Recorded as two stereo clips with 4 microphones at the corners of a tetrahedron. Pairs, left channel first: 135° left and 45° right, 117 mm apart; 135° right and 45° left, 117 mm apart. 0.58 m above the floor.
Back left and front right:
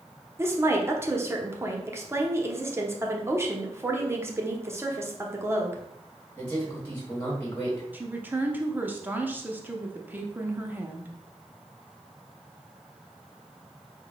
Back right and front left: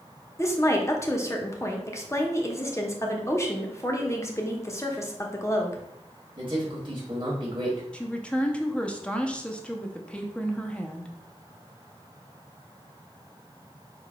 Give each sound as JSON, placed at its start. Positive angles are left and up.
{"t": 0.4, "sound": "a woman speaking", "azimuth_deg": -90, "distance_m": 0.8}
{"t": 6.4, "sound": "a man speaking", "azimuth_deg": 70, "distance_m": 1.6}
{"t": 7.9, "sound": "a woman speaking", "azimuth_deg": -70, "distance_m": 0.6}